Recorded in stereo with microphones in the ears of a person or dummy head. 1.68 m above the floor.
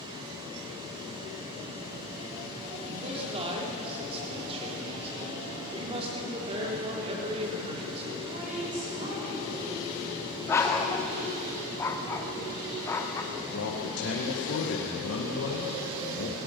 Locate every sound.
2.9 s a man speaking: 30° right (ahead or behind), 4 m
8.2 s a woman speaking: 45° right (ahead or behind), 6 m
10.5 s a dog barking: 15° left (ahead or behind), 1.3 m
13.3 s a man speaking: 75° left (ahead or behind), 2.5 m